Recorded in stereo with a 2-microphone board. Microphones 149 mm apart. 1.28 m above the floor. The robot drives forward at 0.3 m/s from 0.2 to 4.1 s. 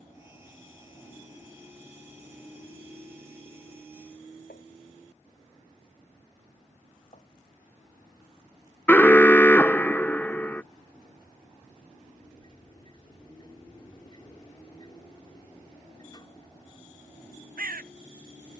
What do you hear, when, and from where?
4.5 s tapping: 85° left
7.1 s tapping: 50° left (ahead or behind)
8.9 s an alarm: 10° left (ahead or behind)
12.0 s a sliding door: 30° left (ahead or behind)
17.6 s a bird: 80° right